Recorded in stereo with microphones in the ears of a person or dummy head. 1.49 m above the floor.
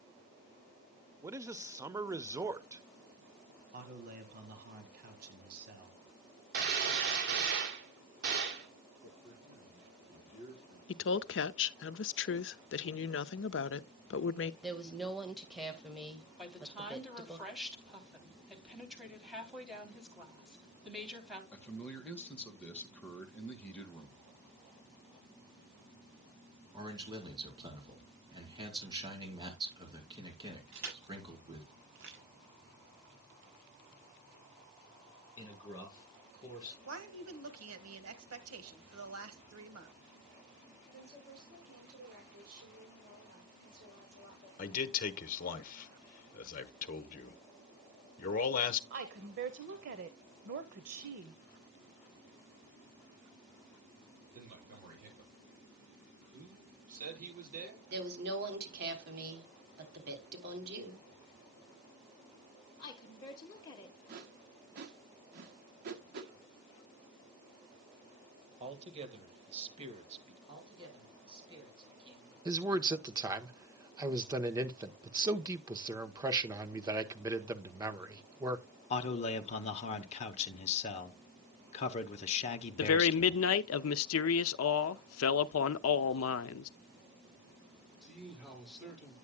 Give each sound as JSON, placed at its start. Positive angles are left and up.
{"t": 1.2, "sound": "a man speaking", "side_deg": -15, "distance_m": 0.6}
{"t": 3.7, "sound": "a man speaking", "side_deg": -55, "distance_m": 1.9}
{"t": 6.5, "sound": "a gunshot", "side_deg": -55, "distance_m": 2.0}
{"t": 9.0, "sound": "a man speaking", "side_deg": -35, "distance_m": 5.0}
{"t": 10.9, "sound": "a woman speaking", "side_deg": 60, "distance_m": 0.6}
{"t": 14.6, "sound": "a woman speaking", "side_deg": 0, "distance_m": 1.1}
{"t": 16.4, "sound": "a woman speaking", "side_deg": 0, "distance_m": 3.0}
{"t": 21.5, "sound": "a man speaking", "side_deg": 5, "distance_m": 1.5}
{"t": 26.7, "sound": "a man speaking", "side_deg": -25, "distance_m": 4.0}
{"t": 30.7, "sound": "crushing", "side_deg": -65, "distance_m": 6.5}
{"t": 35.4, "sound": "a man speaking", "side_deg": 20, "distance_m": 5.5}
{"t": 36.9, "sound": "a woman speaking", "side_deg": -90, "distance_m": 1.5}
{"t": 40.9, "sound": "a woman speaking", "side_deg": -55, "distance_m": 6.0}
{"t": 44.6, "sound": "a man speaking", "side_deg": 45, "distance_m": 1.1}
{"t": 48.9, "sound": "a woman speaking", "side_deg": -60, "distance_m": 0.9}
{"t": 54.3, "sound": "a man speaking", "side_deg": -45, "distance_m": 7.5}
{"t": 57.9, "sound": "a woman speaking", "side_deg": -55, "distance_m": 3.0}
{"t": 62.8, "sound": "a woman speaking", "side_deg": 25, "distance_m": 1.2}
{"t": 64.1, "sound": "a whoosh", "side_deg": -50, "distance_m": 1.1}
{"t": 68.6, "sound": "a man speaking", "side_deg": -35, "distance_m": 1.7}
{"t": 70.5, "sound": "a man speaking", "side_deg": -25, "distance_m": 5.0}
{"t": 72.5, "sound": "a man speaking", "side_deg": -20, "distance_m": 0.9}
{"t": 78.9, "sound": "a man speaking", "side_deg": 35, "distance_m": 0.9}
{"t": 82.8, "sound": "a man speaking", "side_deg": 80, "distance_m": 0.6}
{"t": 88.0, "sound": "a man speaking", "side_deg": -5, "distance_m": 5.5}